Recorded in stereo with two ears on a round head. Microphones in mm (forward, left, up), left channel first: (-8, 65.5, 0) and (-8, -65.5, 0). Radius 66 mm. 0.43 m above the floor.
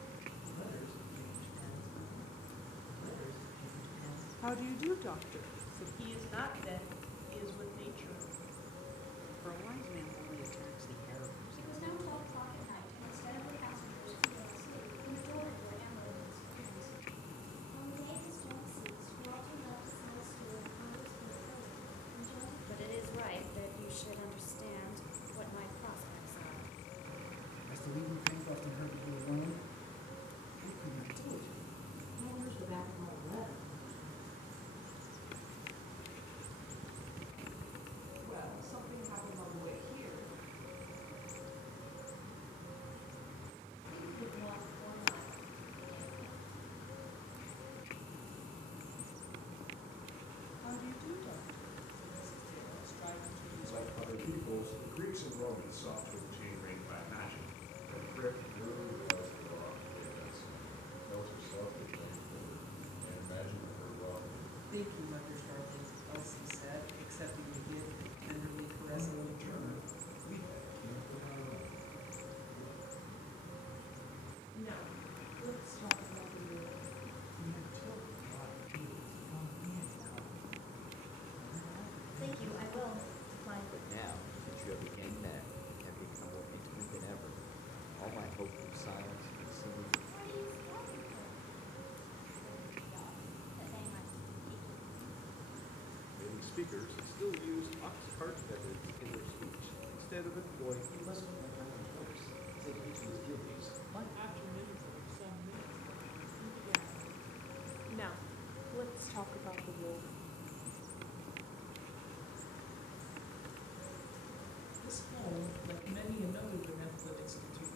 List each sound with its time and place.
0.4 s a man speaking: 70° left (ahead or behind), 5 m
2.9 s a man speaking: 60° left (ahead or behind), 5.5 m
4.4 s a woman speaking: 15° left (ahead or behind), 0.7 m
6.0 s a woman speaking: 5° left (ahead or behind), 2 m
9.4 s a man speaking: 5° left (ahead or behind), 0.9 m
11.6 s a woman speaking: 50° left (ahead or behind), 4 m
17.7 s a woman speaking: 30° left (ahead or behind), 7.5 m
22.7 s a woman speaking: 50° left (ahead or behind), 1.8 m
27.7 s a man speaking: 70° left (ahead or behind), 2 m
32.2 s a woman speaking: 15° right (ahead or behind), 6.5 m
38.2 s a woman speaking: 25° right (ahead or behind), 4.5 m
43.9 s a woman speaking: 30° left (ahead or behind), 8.5 m
50.6 s a woman speaking: 45° left (ahead or behind), 2.5 m
53.7 s a man speaking: 20° left (ahead or behind), 5 m
58.4 s a man speaking: 30° left (ahead or behind), 8 m
64.7 s a woman speaking: 20° right (ahead or behind), 2.5 m
68.9 s a man speaking: 65° left (ahead or behind), 4.5 m
74.5 s a woman speaking: 20° left (ahead or behind), 7 m
77.4 s a man speaking: 15° left (ahead or behind), 2.5 m
82.2 s a woman speaking: 5° left (ahead or behind), 2.5 m
83.7 s a man speaking: 20° left (ahead or behind), 1.2 m
90.1 s a woman speaking: 10° left (ahead or behind), 2.5 m
96.2 s a man speaking: 10° left (ahead or behind), 1.4 m
100.9 s a man speaking: 5° right (ahead or behind), 3 m
104.2 s a woman speaking: 45° right (ahead or behind), 1.1 m
107.9 s a woman speaking: 10° left (ahead or behind), 1.2 m
114.8 s a woman speaking: 70° left (ahead or behind), 3 m